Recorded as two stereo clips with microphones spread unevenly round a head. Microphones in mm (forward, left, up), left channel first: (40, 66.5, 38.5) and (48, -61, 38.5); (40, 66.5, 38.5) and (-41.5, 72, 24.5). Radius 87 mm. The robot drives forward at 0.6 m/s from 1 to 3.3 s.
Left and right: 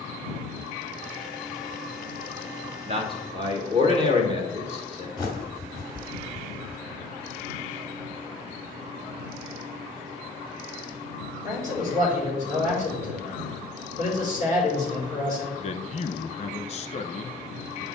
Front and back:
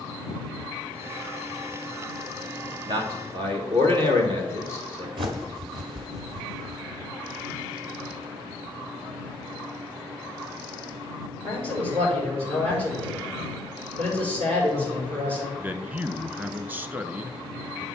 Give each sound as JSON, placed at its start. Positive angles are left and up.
{"t": 2.9, "sound": "a man speaking", "azimuth_deg": -140, "distance_m": 0.9}
{"t": 5.2, "sound": "a bird", "azimuth_deg": 165, "distance_m": 1.3}
{"t": 11.4, "sound": "a man speaking", "azimuth_deg": -160, "distance_m": 4.5}
{"t": 15.6, "sound": "a man speaking", "azimuth_deg": 120, "distance_m": 0.9}